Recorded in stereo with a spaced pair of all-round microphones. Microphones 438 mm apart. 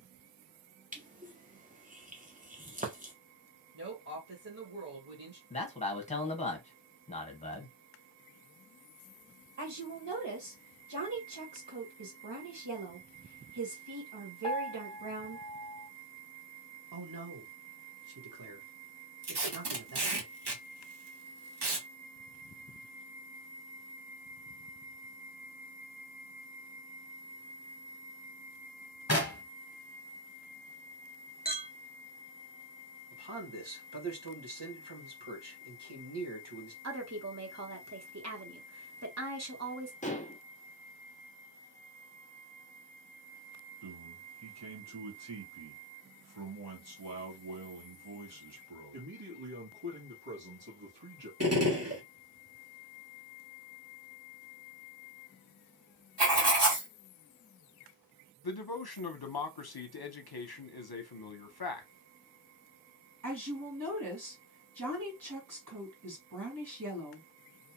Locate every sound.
0.9 s crushing: 20° right (ahead or behind), 0.7 m
3.7 s a woman speaking: 40° right (ahead or behind), 1.2 m
5.5 s a man speaking: 15° left (ahead or behind), 1.1 m
9.6 s a woman speaking: 65° right (ahead or behind), 1.1 m
14.4 s a piano: 10° left (ahead or behind), 0.6 m
16.9 s a man speaking: 50° right (ahead or behind), 1.2 m
19.2 s tape being pulled: 65° right (ahead or behind), 0.7 m
29.1 s knocking: 35° left (ahead or behind), 0.8 m
31.4 s a clink: 20° left (ahead or behind), 0.6 m
33.1 s a man speaking: 65° right (ahead or behind), 1.3 m
36.8 s a woman speaking: 35° right (ahead or behind), 0.9 m
40.0 s dishes clattering: 20° left (ahead or behind), 0.5 m
43.8 s a man speaking: 35° right (ahead or behind), 1.3 m
48.9 s a man speaking: 70° right (ahead or behind), 1.2 m
51.4 s a gunshot: 35° right (ahead or behind), 1.3 m
56.2 s writing: 65° right (ahead or behind), 1.5 m
58.4 s a man speaking: 55° left (ahead or behind), 0.7 m
63.2 s a woman speaking: 45° right (ahead or behind), 1.5 m